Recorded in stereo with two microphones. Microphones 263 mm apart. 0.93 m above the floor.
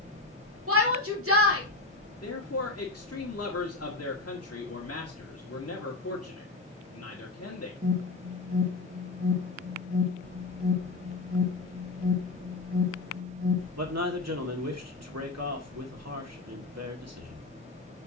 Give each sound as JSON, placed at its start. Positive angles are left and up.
{"t": 0.7, "sound": "a shout", "side_deg": -55, "distance_m": 3.0}
{"t": 2.2, "sound": "a man speaking", "side_deg": 65, "distance_m": 2.0}
{"t": 7.8, "sound": "an alarm", "side_deg": -35, "distance_m": 2.0}
{"t": 13.8, "sound": "a man speaking", "side_deg": -80, "distance_m": 2.0}